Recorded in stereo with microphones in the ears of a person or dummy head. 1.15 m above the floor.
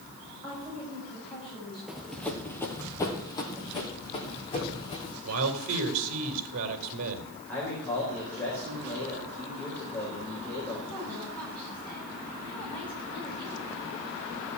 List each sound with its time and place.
0.4 s a woman speaking: 5° left (ahead or behind), 8 m
1.9 s running footsteps: 5° right (ahead or behind), 1.6 m; by 5.1 s 30° left (ahead or behind), 4.5 m
5.2 s a man speaking: 80° right, 2.5 m
7.5 s a man speaking: 10° left (ahead or behind), 4.5 m
10.9 s a woman speaking: 10° left (ahead or behind), 9 m